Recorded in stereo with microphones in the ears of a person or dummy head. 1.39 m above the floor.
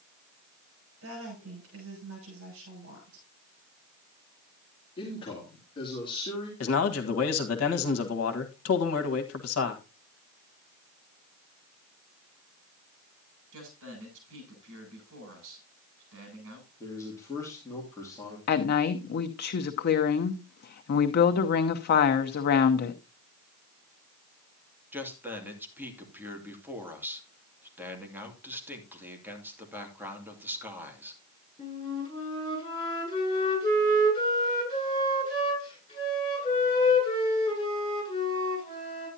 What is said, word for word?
That, I think, is as much as I shall want. Income is a series... His knowledge of the ways of the denizens of the water told him where to wait for Passat. Just then its peak appeared before us, standing out. There is at first no Passat. At night, we choose a clearing, and we build a ring of fires around it. Just then its peak appeared before us, standing out distinctly against the background of the skies.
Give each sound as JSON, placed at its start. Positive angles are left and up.
{"t": 1.0, "sound": "a woman speaking", "side_deg": -75, "distance_m": 7.0}
{"t": 5.0, "sound": "a man speaking", "side_deg": 30, "distance_m": 3.0}
{"t": 6.6, "sound": "a man speaking", "side_deg": 85, "distance_m": 1.6}
{"t": 13.5, "sound": "a man speaking", "side_deg": -70, "distance_m": 7.0}
{"t": 16.8, "sound": "a man speaking", "side_deg": 15, "distance_m": 2.5}
{"t": 18.5, "sound": "a woman speaking", "side_deg": 55, "distance_m": 0.9}
{"t": 24.9, "sound": "a man speaking", "side_deg": -10, "distance_m": 2.5}
{"t": 31.6, "sound": "a flute", "side_deg": 30, "distance_m": 7.5}